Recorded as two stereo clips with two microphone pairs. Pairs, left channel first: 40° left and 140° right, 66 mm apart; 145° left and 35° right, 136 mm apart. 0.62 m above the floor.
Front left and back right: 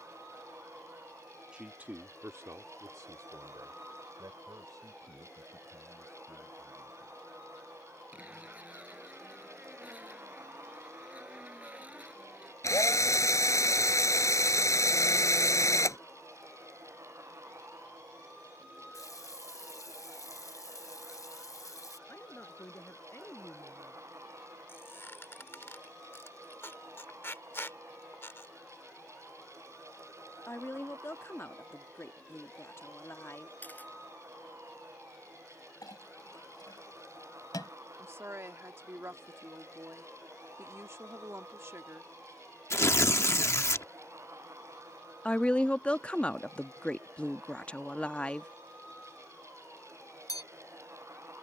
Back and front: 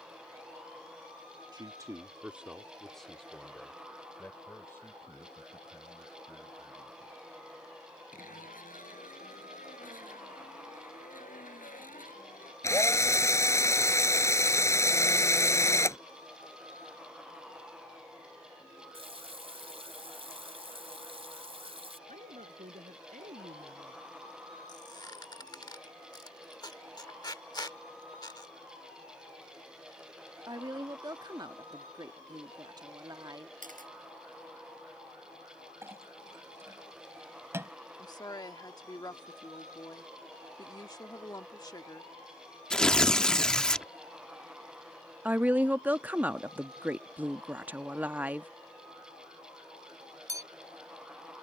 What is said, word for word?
She, too, herself, would cease one day. That hurts you too, but she tells spirit I'm not going to have any more. I really hope they'll come out of the Great Blue Grotto alive. I'm sorry I had to be rough with you, old boy, but you shall have a lump of sugar. I really hope they'll come out of the Great Blue Grotto alive.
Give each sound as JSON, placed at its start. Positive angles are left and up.
{"t": 1.5, "sound": "a man speaking", "azimuth_deg": -70}
{"t": 8.1, "sound": "a zipper", "azimuth_deg": 150}
{"t": 12.6, "sound": "a drill", "azimuth_deg": 75}
{"t": 18.9, "sound": "a running tap", "azimuth_deg": 15}
{"t": 22.1, "sound": "a woman speaking", "azimuth_deg": -10}
{"t": 24.7, "sound": "a squeak", "azimuth_deg": 90}
{"t": 30.5, "sound": "a woman speaking", "azimuth_deg": 15}
{"t": 33.6, "sound": "a camera shutter", "azimuth_deg": -20}
{"t": 35.8, "sound": "a clink", "azimuth_deg": 40}
{"t": 38.0, "sound": "a woman speaking", "azimuth_deg": -165}
{"t": 42.7, "sound": "tearing paper", "azimuth_deg": 65}
{"t": 45.2, "sound": "a woman speaking", "azimuth_deg": 20}
{"t": 50.3, "sound": "a bell", "azimuth_deg": 35}